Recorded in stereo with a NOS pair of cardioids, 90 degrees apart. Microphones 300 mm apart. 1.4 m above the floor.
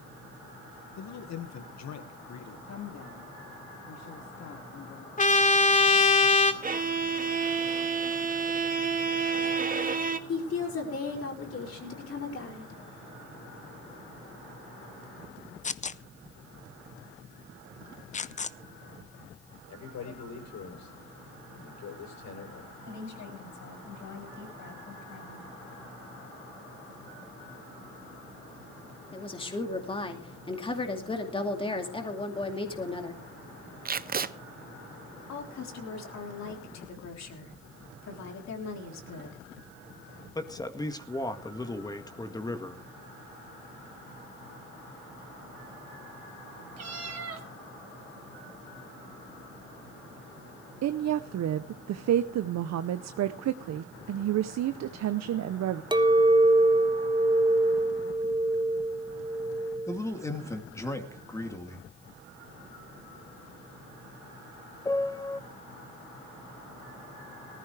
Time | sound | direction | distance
1.0 | a man speaking | 65° left | 1.7 m
2.7 | a woman speaking | 60° left | 2.5 m
5.2 | a trumpet | 25° left | 2.5 m
6.6 | a violin | 30° right | 1.5 m
10.3 | a woman speaking | 50° left | 5.5 m
15.6 | tearing paper | 25° left | 0.7 m
19.7 | a man speaking | 65° left | 7 m
22.8 | a woman speaking | 70° left | 8 m
29.1 | a woman speaking | 15° left | 2.5 m
33.9 | tape being pulled | 30° right | 0.7 m
35.3 | a woman speaking | 60° left | 3.5 m
40.4 | a man speaking | 10° left | 1.8 m
46.8 | a cat meowing | 60° right | 3 m
50.8 | a woman speaking | 60° right | 0.7 m
55.9 | a clink | 15° right | 1.1 m
59.9 | a man speaking | 10° left | 2.5 m
64.8 | a piano | 10° left | 0.8 m